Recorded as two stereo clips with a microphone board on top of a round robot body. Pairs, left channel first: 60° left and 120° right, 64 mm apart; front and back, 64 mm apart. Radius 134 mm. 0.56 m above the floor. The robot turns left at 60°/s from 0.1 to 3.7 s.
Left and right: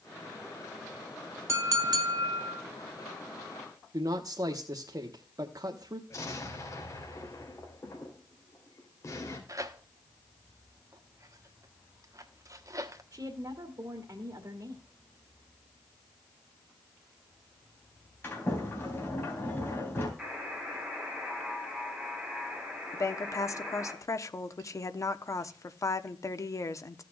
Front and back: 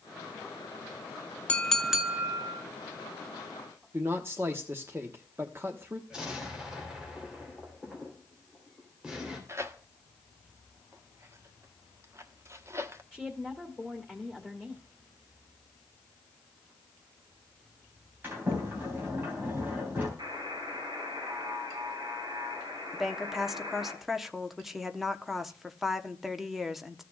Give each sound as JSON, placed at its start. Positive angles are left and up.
{"t": 1.5, "sound": "a clink", "azimuth_deg": -70, "distance_m": 1.3}
{"t": 3.9, "sound": "a man speaking", "azimuth_deg": -130, "distance_m": 1.2}
{"t": 6.1, "sound": "an explosion", "azimuth_deg": 100, "distance_m": 3.0}
{"t": 9.5, "sound": "tearing paper", "azimuth_deg": -140, "distance_m": 1.3}
{"t": 13.1, "sound": "a woman speaking", "azimuth_deg": -100, "distance_m": 1.8}
{"t": 18.2, "sound": "a sliding door", "azimuth_deg": 115, "distance_m": 3.5}
{"t": 20.2, "sound": "a buzzer", "azimuth_deg": 150, "distance_m": 5.5}
{"t": 22.9, "sound": "a woman speaking", "azimuth_deg": 95, "distance_m": 1.2}